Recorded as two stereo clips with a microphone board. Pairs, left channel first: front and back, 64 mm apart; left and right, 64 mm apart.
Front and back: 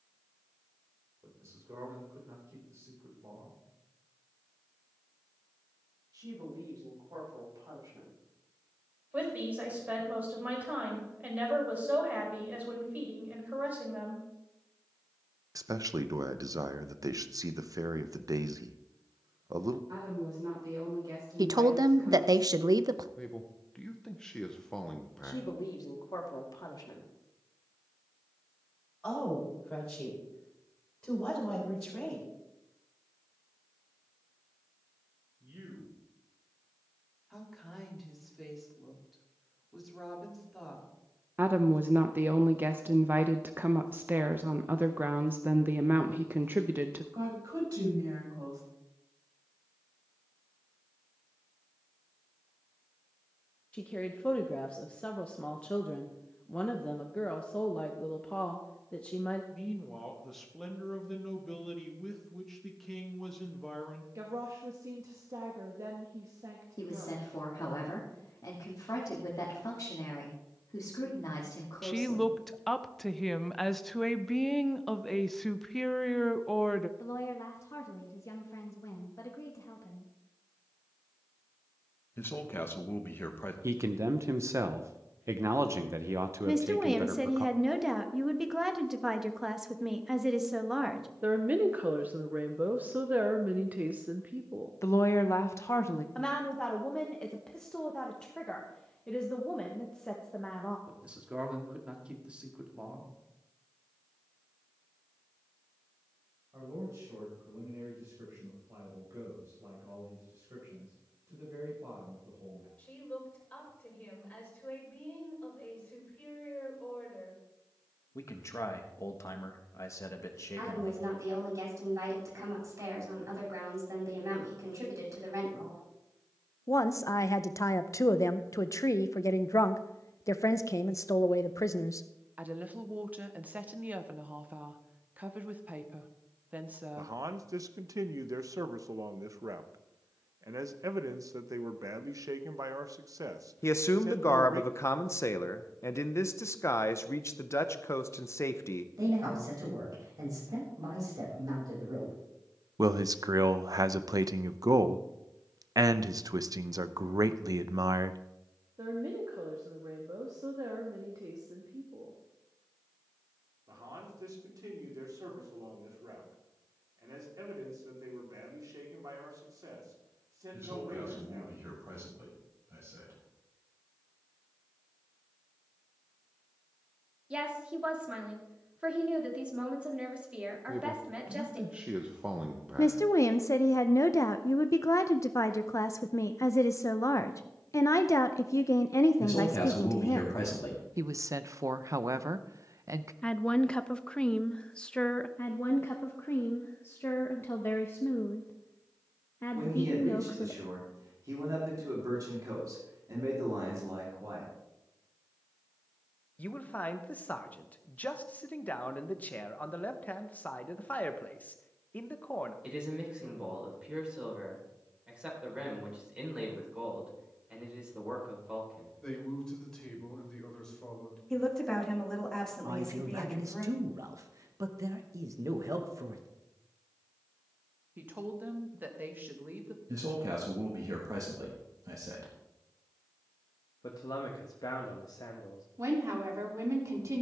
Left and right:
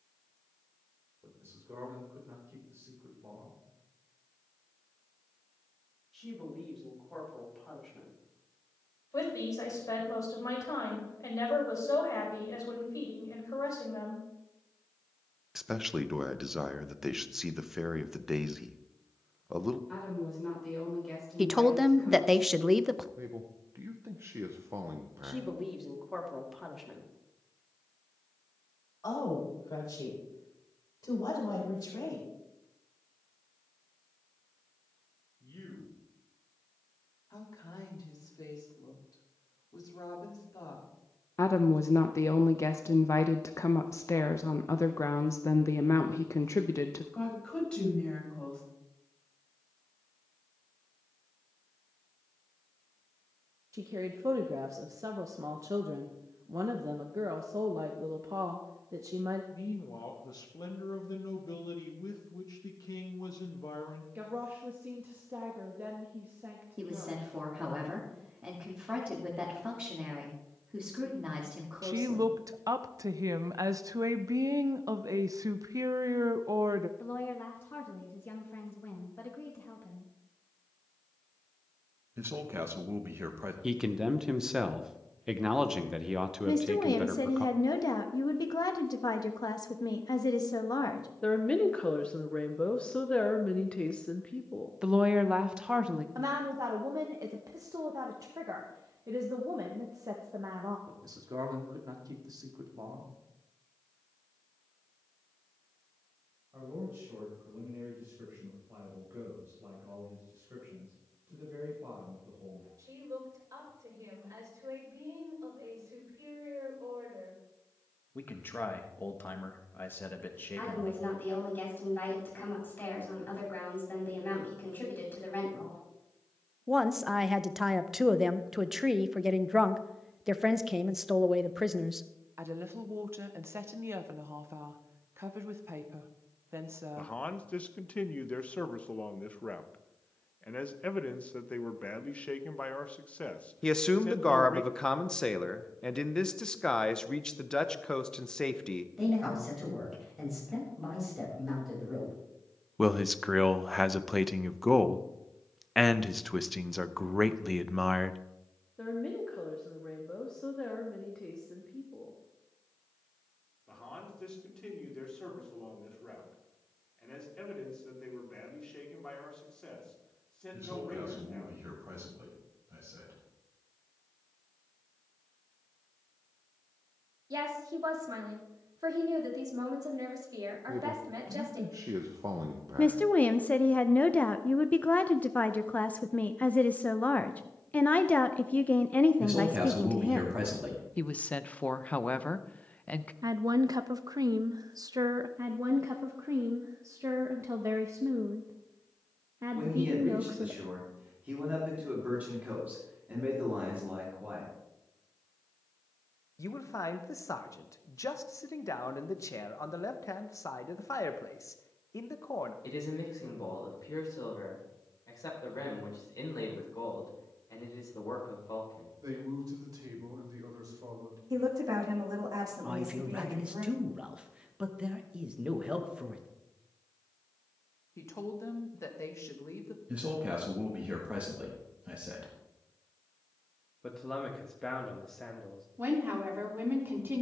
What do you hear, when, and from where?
1.2 s a man speaking: 140° right, 4.5 m
6.1 s a woman speaking: 175° left, 6.5 m
9.1 s a woman speaking: 115° left, 4.5 m
15.6 s a man speaking: 175° right, 0.6 m
19.9 s a woman speaking: straight behind, 3.5 m
21.4 s a woman speaking: 175° right, 0.5 m
23.2 s a man speaking: 75° right, 0.8 m
25.2 s a woman speaking: 5° right, 2 m
29.0 s a woman speaking: 75° left, 3.5 m
35.4 s a man speaking: 130° left, 4 m
37.3 s a woman speaking: 90° left, 3 m
41.4 s a woman speaking: 125° left, 0.5 m
47.1 s a woman speaking: 165° left, 5 m
53.7 s a woman speaking: 70° right, 0.8 m
59.5 s a man speaking: 85° left, 1.2 m
64.2 s a woman speaking: 150° right, 1.4 m
66.8 s a woman speaking: 30° right, 2 m
71.8 s a woman speaking: 85° right, 0.6 m
77.0 s a woman speaking: 40° left, 1.4 m
82.2 s a man speaking: 45° right, 1.2 m
83.6 s a man speaking: 170° right, 0.7 m
86.5 s a woman speaking: 95° left, 1.1 m
91.2 s a woman speaking: 145° left, 0.7 m
94.8 s a woman speaking: 20° right, 0.9 m
96.2 s a woman speaking: 75° right, 1.0 m
100.9 s a man speaking: 110° right, 1.9 m
106.5 s a man speaking: 145° right, 5 m
112.8 s a woman speaking: 70° right, 5.5 m
118.2 s a man speaking: 35° left, 1.4 m
120.6 s a woman speaking: 150° left, 7 m
126.7 s a woman speaking: 5° right, 0.6 m
132.4 s a woman speaking: 125° right, 0.9 m
137.0 s a man speaking: 155° left, 0.7 m
143.6 s a man speaking: 15° left, 0.6 m
149.0 s a man speaking: straight behind, 6 m
152.8 s a man speaking: straight behind, 0.6 m
158.8 s a woman speaking: 165° left, 1.4 m
163.7 s a man speaking: 165° left, 3.5 m
170.5 s a man speaking: 135° right, 6 m
177.3 s a woman speaking: 110° right, 2.5 m
180.7 s a man speaking: 110° right, 0.9 m
182.8 s a woman speaking: 25° left, 0.5 m
189.2 s a man speaking: 35° right, 1.9 m
191.0 s a woman speaking: 155° left, 0.5 m
193.2 s a woman speaking: 75° right, 0.6 m
195.4 s a woman speaking: 50° right, 0.8 m
199.5 s a man speaking: 155° right, 3.5 m
206.4 s a man speaking: 60° left, 0.9 m
212.6 s a man speaking: 105° left, 3.5 m
219.0 s a man speaking: 80° right, 4 m
221.3 s a woman speaking: 80° right, 2 m
222.6 s a man speaking: 160° right, 1.2 m
228.0 s a woman speaking: 125° left, 1.5 m
229.9 s a man speaking: 160° right, 1.5 m
233.8 s a man speaking: 5° left, 1.2 m
235.8 s a woman speaking: 145° right, 3 m